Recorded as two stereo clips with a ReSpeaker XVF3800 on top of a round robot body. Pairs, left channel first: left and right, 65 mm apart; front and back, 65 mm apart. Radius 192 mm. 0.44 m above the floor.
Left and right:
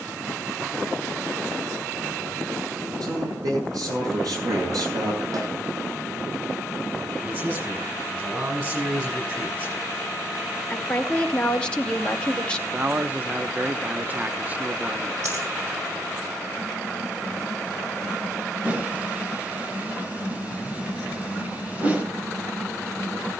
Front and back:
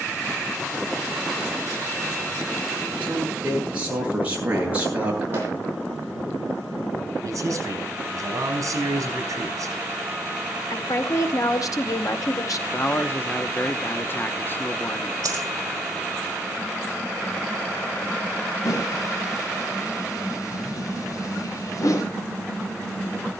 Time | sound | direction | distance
3.0 | a man speaking | 115° right | 9 m
5.3 | a snare drum | 125° right | 8.5 m
7.2 | a man speaking | 145° right | 6.5 m
10.7 | a woman speaking | 15° left | 2.5 m
12.7 | a man speaking | 35° right | 1.1 m
15.2 | a dropped coin | 145° right | 4 m
18.6 | a whoosh | 25° right | 3 m